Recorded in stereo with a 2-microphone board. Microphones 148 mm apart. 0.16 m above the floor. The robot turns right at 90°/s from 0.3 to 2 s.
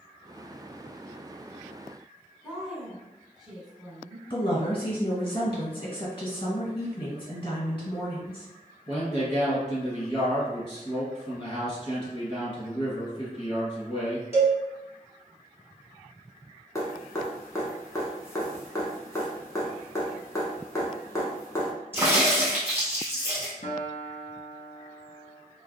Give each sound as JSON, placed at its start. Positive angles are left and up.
{"t": 2.4, "sound": "a woman speaking", "side_deg": -5, "distance_m": 1.4}
{"t": 4.3, "sound": "a woman speaking", "side_deg": 35, "distance_m": 1.5}
{"t": 8.9, "sound": "a man speaking", "side_deg": 30, "distance_m": 1.9}
{"t": 14.3, "sound": "a cowbell", "side_deg": 45, "distance_m": 1.0}
{"t": 16.8, "sound": "dripping", "side_deg": 20, "distance_m": 0.9}
{"t": 21.9, "sound": "a crack", "side_deg": -15, "distance_m": 1.6}
{"t": 23.6, "sound": "a guitar", "side_deg": 60, "distance_m": 0.9}